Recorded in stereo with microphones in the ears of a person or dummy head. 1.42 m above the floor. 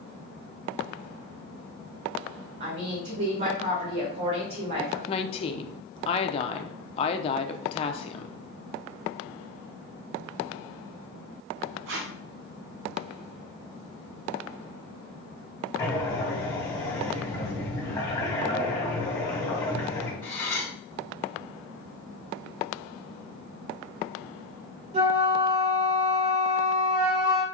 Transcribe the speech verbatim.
I mean, to leave my property according to my... nineteen. Iodine. Iodide of potassium.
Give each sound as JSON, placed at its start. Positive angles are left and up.
{"t": 2.6, "sound": "a woman speaking", "side_deg": -55, "distance_m": 2.0}
{"t": 5.1, "sound": "a woman speaking", "side_deg": 35, "distance_m": 0.7}
{"t": 11.9, "sound": "tape being pulled", "side_deg": -70, "distance_m": 1.0}
{"t": 15.8, "sound": "breathing", "side_deg": 20, "distance_m": 1.9}
{"t": 20.2, "sound": "cutlery clinking", "side_deg": 15, "distance_m": 1.8}
{"t": 24.9, "sound": "a flute", "side_deg": -30, "distance_m": 1.2}